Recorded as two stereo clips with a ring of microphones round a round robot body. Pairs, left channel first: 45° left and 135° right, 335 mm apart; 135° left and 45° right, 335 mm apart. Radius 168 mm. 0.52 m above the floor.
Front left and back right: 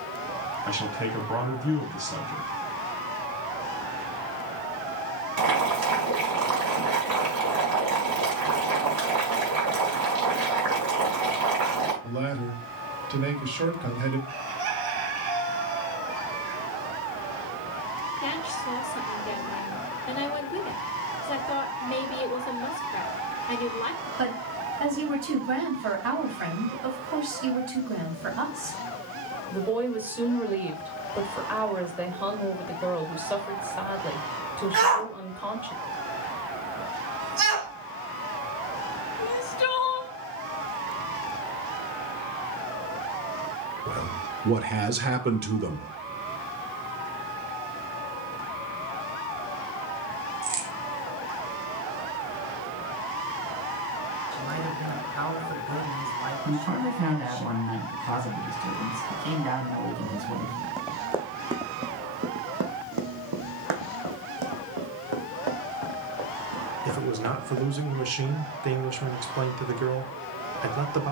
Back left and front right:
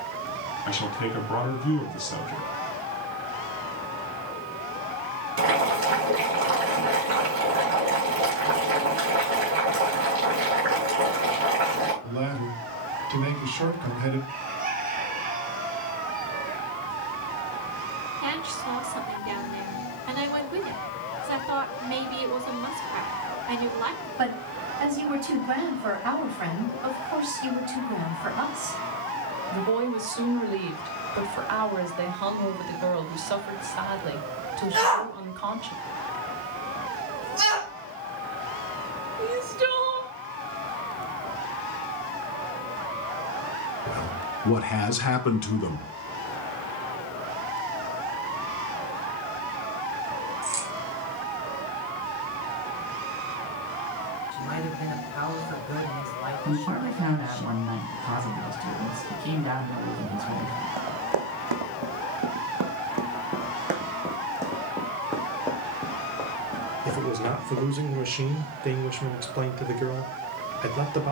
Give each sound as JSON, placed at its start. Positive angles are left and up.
{"t": 0.7, "sound": "a man speaking", "azimuth_deg": 145, "distance_m": 3.0}
{"t": 5.4, "sound": "boiling", "azimuth_deg": -95, "distance_m": 5.0}
{"t": 12.0, "sound": "a man speaking", "azimuth_deg": -80, "distance_m": 2.5}
{"t": 14.3, "sound": "a bird", "azimuth_deg": -110, "distance_m": 1.3}
{"t": 18.2, "sound": "a woman speaking", "azimuth_deg": -25, "distance_m": 1.3}
{"t": 24.2, "sound": "a woman speaking", "azimuth_deg": -85, "distance_m": 3.5}
{"t": 29.5, "sound": "a woman speaking", "azimuth_deg": -50, "distance_m": 1.7}
{"t": 34.7, "sound": "a shout", "azimuth_deg": -120, "distance_m": 2.5}
{"t": 39.2, "sound": "crying", "azimuth_deg": 15, "distance_m": 0.8}
{"t": 43.9, "sound": "a man speaking", "azimuth_deg": 170, "distance_m": 1.4}
{"t": 50.4, "sound": "a crack", "azimuth_deg": -125, "distance_m": 2.5}
{"t": 54.3, "sound": "a man speaking", "azimuth_deg": 170, "distance_m": 2.5}
{"t": 56.5, "sound": "a man speaking", "azimuth_deg": -120, "distance_m": 5.0}
{"t": 60.8, "sound": "running footsteps", "azimuth_deg": -45, "distance_m": 1.7}
{"t": 66.8, "sound": "a man speaking", "azimuth_deg": -100, "distance_m": 1.4}